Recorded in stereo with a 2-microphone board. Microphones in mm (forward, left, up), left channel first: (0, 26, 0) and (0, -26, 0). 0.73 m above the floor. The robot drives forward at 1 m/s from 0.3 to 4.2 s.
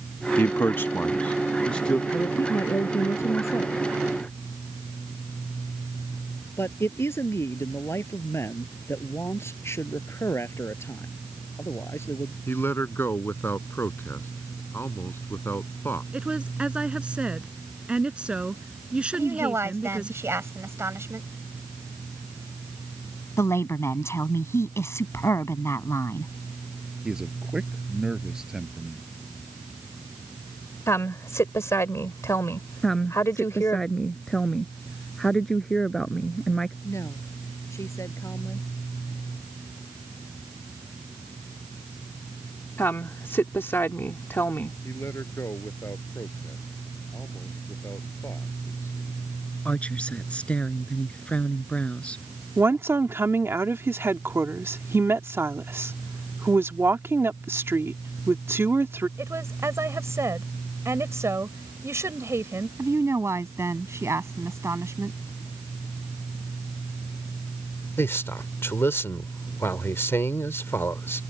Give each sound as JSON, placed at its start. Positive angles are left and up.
{"t": 0.4, "sound": "a man speaking", "side_deg": 50}
{"t": 2.1, "sound": "a woman speaking", "side_deg": 65}
{"t": 6.6, "sound": "a man speaking", "side_deg": 60}
{"t": 12.5, "sound": "a man speaking", "side_deg": 50}
{"t": 16.1, "sound": "a woman speaking", "side_deg": -20}
{"t": 19.1, "sound": "a woman speaking", "side_deg": -65}
{"t": 23.4, "sound": "a woman speaking", "side_deg": 70}
{"t": 27.0, "sound": "a man speaking", "side_deg": -15}
{"t": 30.9, "sound": "a woman speaking", "side_deg": 75}
{"t": 32.8, "sound": "a woman speaking", "side_deg": 10}
{"t": 36.8, "sound": "a woman speaking", "side_deg": 85}
{"t": 42.8, "sound": "a woman speaking", "side_deg": 50}
{"t": 44.8, "sound": "a man speaking", "side_deg": 75}
{"t": 49.6, "sound": "a woman speaking", "side_deg": 25}
{"t": 52.6, "sound": "a woman speaking", "side_deg": -60}
{"t": 59.2, "sound": "a woman speaking", "side_deg": -75}
{"t": 62.8, "sound": "a woman speaking", "side_deg": -75}
{"t": 68.0, "sound": "a man speaking", "side_deg": 60}